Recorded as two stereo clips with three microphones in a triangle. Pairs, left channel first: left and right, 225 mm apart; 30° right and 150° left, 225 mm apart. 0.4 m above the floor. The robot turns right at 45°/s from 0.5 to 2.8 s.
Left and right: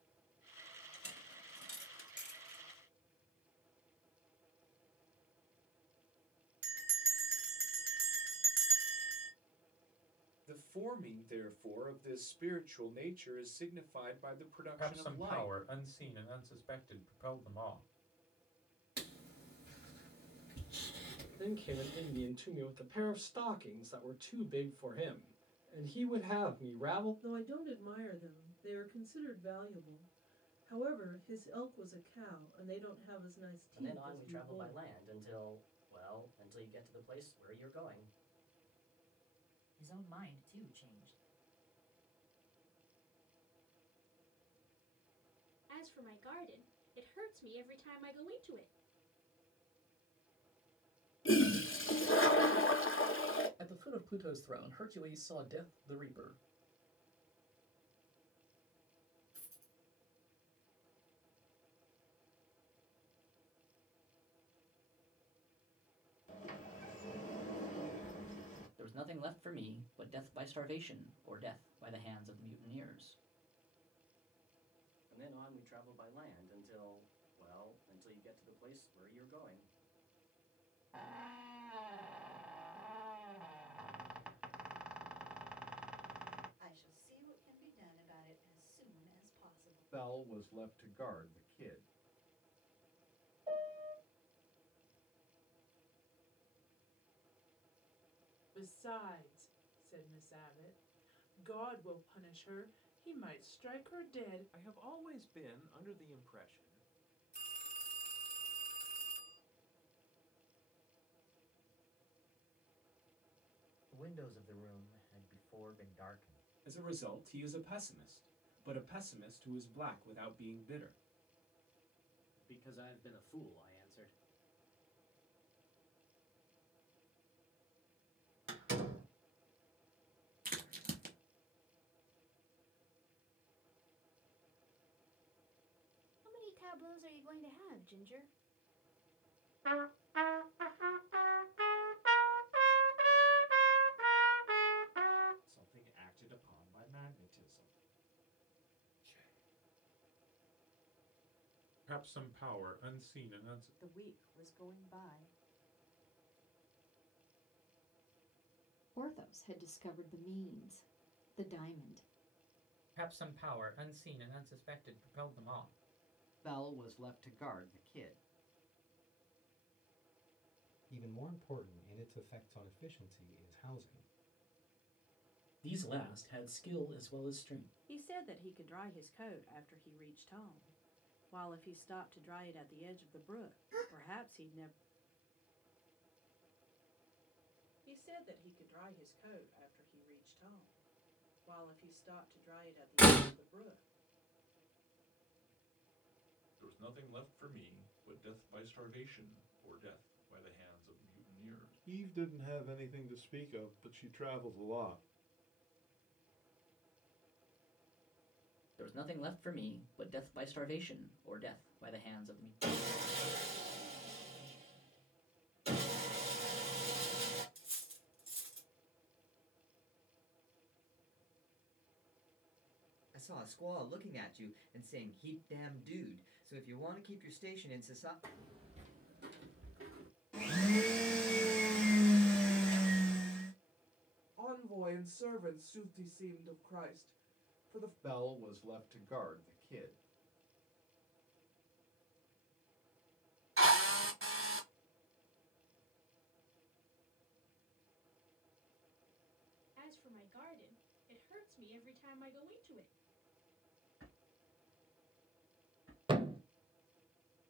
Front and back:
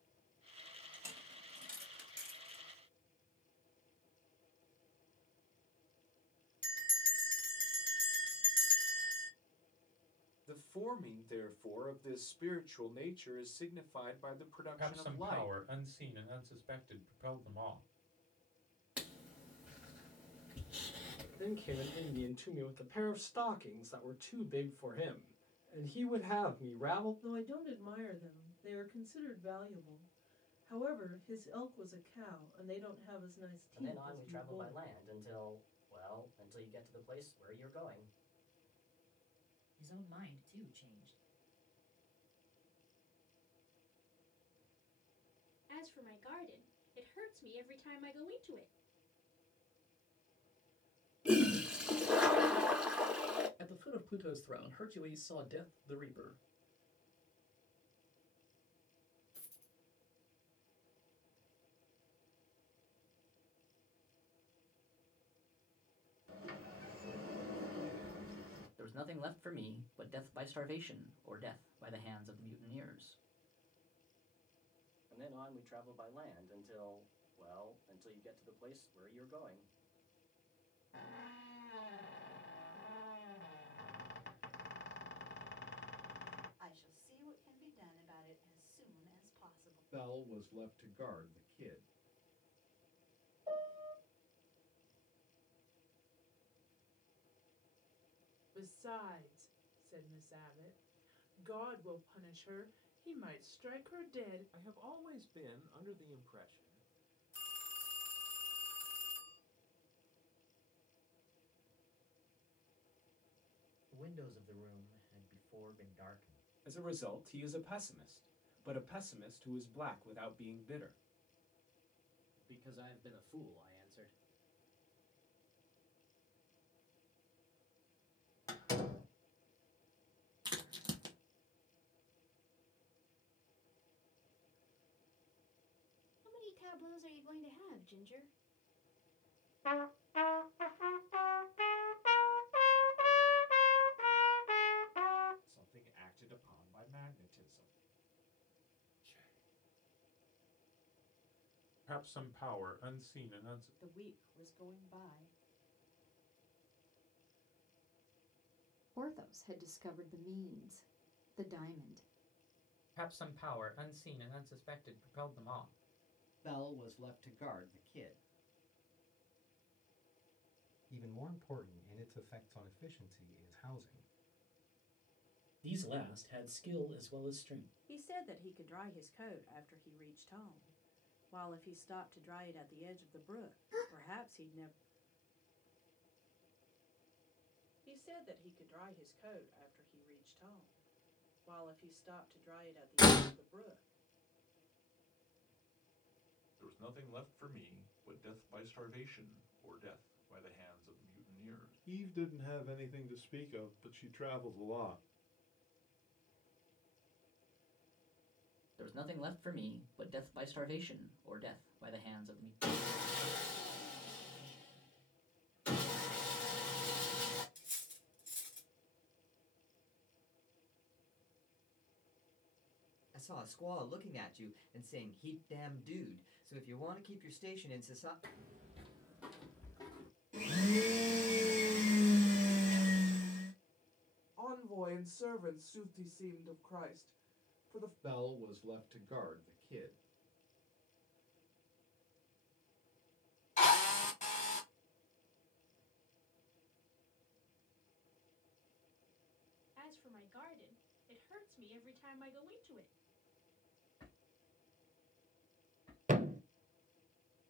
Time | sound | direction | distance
0.9 | a dropped coin | 65° left | 0.9 m
6.6 | a bell | 95° right | 2 m
10.5 | a man speaking | 90° right | 1.5 m
14.8 | a man speaking | 155° left | 2.0 m
19.0 | writing | 125° right | 2 m
21.4 | a man speaking | 80° right | 1.3 m
27.2 | a woman speaking | 130° right | 2.5 m
33.8 | a man speaking | 110° right | 2.5 m
39.8 | a man speaking | 170° left | 1.8 m
45.7 | a woman speaking | 95° right | 2.5 m
51.2 | a toilet flushing | 65° left | 0.6 m
53.6 | a man speaking | 25° right | 0.9 m
59.3 | a dropped coin | 90° right | 1.9 m
66.3 | a sliding door | 145° left | 1.0 m
68.8 | a man speaking | 135° right | 1.2 m
75.1 | a man speaking | 120° right | 2.5 m
80.9 | a squeak | 5° right | 0.7 m
86.6 | a woman speaking | 130° right | 3 m
89.9 | a man speaking | 165° left | 1.7 m
93.5 | a piano | 150° right | 2 m
98.5 | a woman speaking | 105° left | 1.3 m
104.5 | a man speaking | straight behind | 0.8 m
107.3 | a phone ringing | 130° right | 3 m
113.9 | a man speaking | 170° left | 1.8 m
116.7 | a man speaking | 125° right | 2.5 m
122.4 | a man speaking | 135° left | 0.8 m
128.5 | a door slam | 105° right | 1.7 m
130.4 | a crack | 135° right | 1.0 m
136.2 | a woman speaking | 15° right | 0.9 m
139.7 | a trumpet | 85° right | 0.7 m
145.5 | a man speaking | 135° right | 2.5 m
149.0 | whispering | 110° right | 2.5 m
151.9 | a man speaking | 105° right | 1.7 m
153.8 | a woman speaking | 20° left | 1.0 m
158.9 | a woman speaking | 95° left | 0.9 m
163.0 | a man speaking | 95° right | 1.8 m
166.4 | a man speaking | 10° left | 1.0 m
170.9 | a man speaking | 45° left | 1.2 m
175.6 | a man speaking | 115° left | 1.2 m
177.9 | a woman speaking | 25° left | 0.7 m
183.7 | a gasp | 135° right | 1.6 m
187.9 | a woman speaking | 120° right | 3 m
193.0 | a door slam | 15° left | 0.8 m
196.6 | a man speaking | 105° right | 3 m
201.9 | a man speaking | 60° right | 1.2 m
208.8 | a man speaking | 105° left | 1.5 m
212.6 | sawing | 105° right | 1.6 m
217.6 | cutlery clinking | 85° right | 1.8 m
223.1 | a woman speaking | 75° right | 1.9 m
228.2 | footsteps | 170° right | 1.1 m
230.3 | a blender | 175° left | 1.6 m
234.4 | a woman speaking | 100° right | 1.5 m
238.0 | a man speaking | 160° right | 1.2 m
243.6 | a drill | 85° right | 1.6 m
249.8 | a woman speaking | 130° right | 2.5 m
254.0 | a drawer | 100° right | 2.5 m
256.1 | a thud | 155° right | 0.5 m